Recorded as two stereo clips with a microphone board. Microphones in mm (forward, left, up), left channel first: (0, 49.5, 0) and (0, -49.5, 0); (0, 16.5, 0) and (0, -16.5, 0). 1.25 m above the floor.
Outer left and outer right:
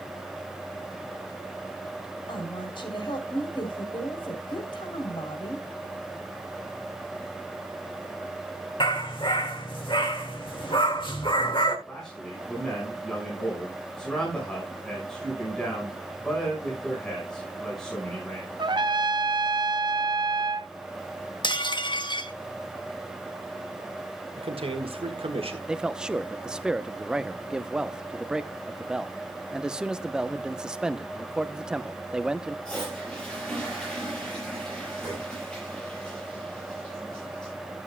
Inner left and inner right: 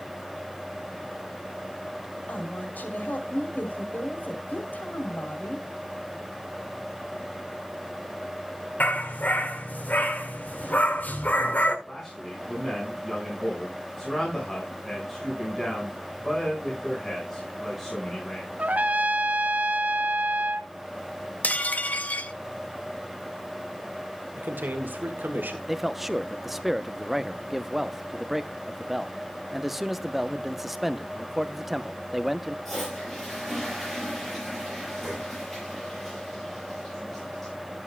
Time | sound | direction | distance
2.3 | a woman speaking | 65° left (ahead or behind) | 3.5 m
8.8 | a dog barking | 60° left (ahead or behind) | 1.8 m
11.9 | a man speaking | 5° left (ahead or behind) | 5.5 m
18.6 | a trumpet | 55° right (ahead or behind) | 0.6 m
21.4 | dishes clattering | 55° left (ahead or behind) | 0.8 m
24.4 | a man speaking | 85° right | 1.5 m
25.7 | a man speaking | 5° right (ahead or behind) | 0.7 m
32.6 | a toilet flushing | 10° left (ahead or behind) | 7 m